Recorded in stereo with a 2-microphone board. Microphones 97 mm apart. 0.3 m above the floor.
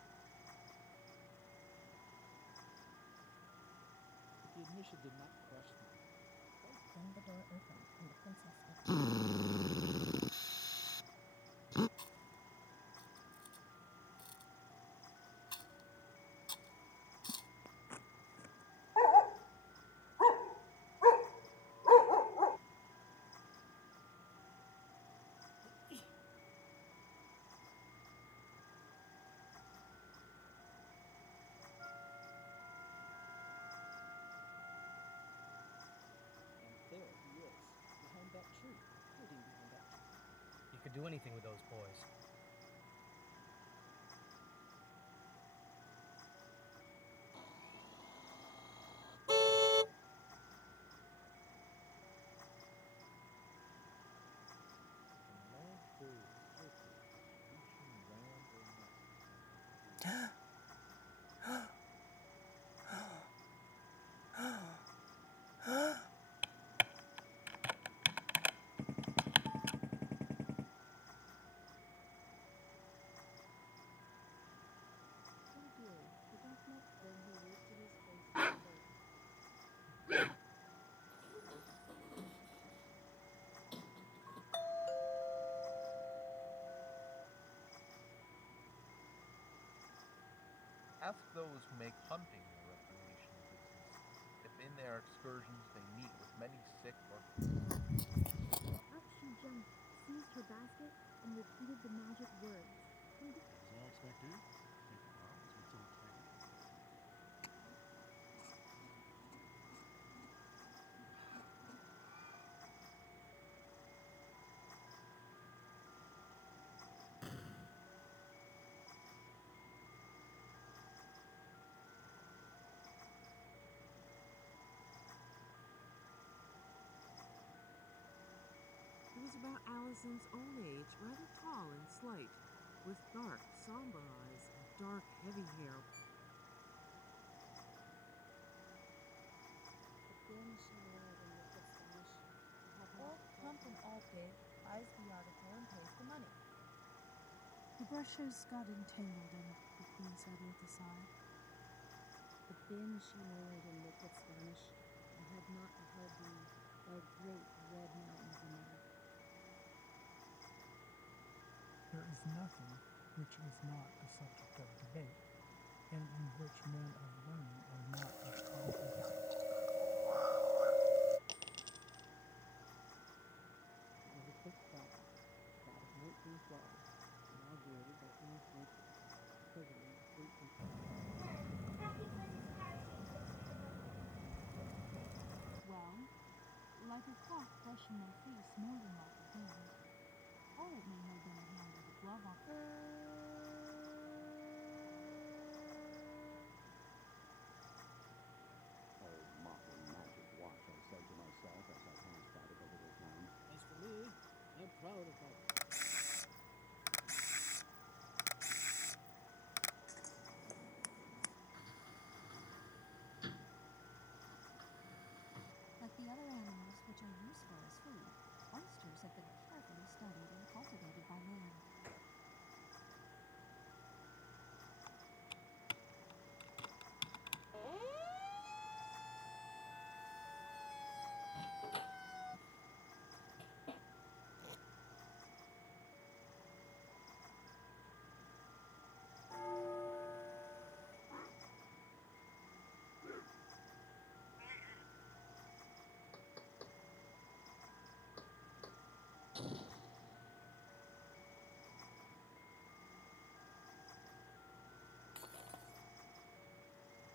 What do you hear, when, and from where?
4.4 s a man speaking: 80° right
6.9 s a woman speaking: 45° left (ahead or behind)
8.8 s a drill: 40° left (ahead or behind)
12.0 s chewing: 55° left (ahead or behind)
17.6 s scissors: 25° left (ahead or behind)
19.0 s a dog barking: 75° left (ahead or behind)
25.6 s a sneeze: 80° left
31.8 s a flute: 35° right (ahead or behind)
36.6 s a man speaking: 80° left
40.7 s a man speaking: 15° right (ahead or behind)
47.3 s a blender: 45° left (ahead or behind)
49.3 s a car horn: 45° right (ahead or behind)
55.3 s a man speaking: 10° right (ahead or behind)
60.0 s a gasp: 35° left (ahead or behind)
66.4 s typing on a keyboard: 20° right (ahead or behind)
68.8 s a gunshot: 25° right (ahead or behind)
75.5 s a woman speaking: 85° right
77.0 s a woman speaking: 10° left (ahead or behind)
78.3 s a whoosh: 15° right (ahead or behind)
81.1 s a sliding door: 5° left (ahead or behind)
84.5 s a doorbell: 25° left (ahead or behind)
91.0 s a man speaking: 15° right (ahead or behind)
97.4 s running footsteps: 40° left (ahead or behind)
98.9 s a woman speaking: 20° left (ahead or behind)
103.5 s a man speaking: 10° left (ahead or behind)
107.4 s a squeak: 80° left
111.1 s a bird: 85° right
117.2 s an explosion: centre (ahead or behind)
129.2 s a woman speaking: 30° left (ahead or behind)
135.9 s a violin: 45° right (ahead or behind)
140.1 s a woman speaking: 80° right
143.0 s a woman speaking: 45° right (ahead or behind)
147.8 s a woman speaking: 35° left (ahead or behind)
152.5 s a woman speaking: centre (ahead or behind)
161.9 s a man speaking: 20° left (ahead or behind)
167.9 s chewing: 30° right (ahead or behind)
171.3 s a dropped coin: 55° right (ahead or behind)
174.0 s a man speaking: 35° right (ahead or behind)
180.6 s a child speaking: 25° right (ahead or behind)
185.6 s a woman speaking: 60° right (ahead or behind)
192.5 s a trumpet: 35° left (ahead or behind)
199.0 s a man speaking: 30° right (ahead or behind)
203.5 s a man speaking: 20° right (ahead or behind)
205.5 s a camera shutter: 30° left (ahead or behind)
209.9 s scissors: 40° left (ahead or behind)
211.5 s a sliding door: 50° right (ahead or behind)
215.8 s a woman speaking: 45° left (ahead or behind)
221.8 s a gunshot: 20° right (ahead or behind)
224.9 s typing on a keyboard: 60° left (ahead or behind)
227.5 s a siren: 10° left (ahead or behind); by 232.3 s 5° right (ahead or behind)
231.3 s a dog barking: 80° left
234.4 s tape being pulled: 40° right (ahead or behind)
239.3 s a bell: 25° left (ahead or behind)
241.1 s a whoosh: 40° left (ahead or behind)
244.4 s a cat meowing: 30° right (ahead or behind)
246.1 s knocking: 15° left (ahead or behind)
249.3 s an explosion: 80° right
255.2 s breaking glass: 70° right (ahead or behind)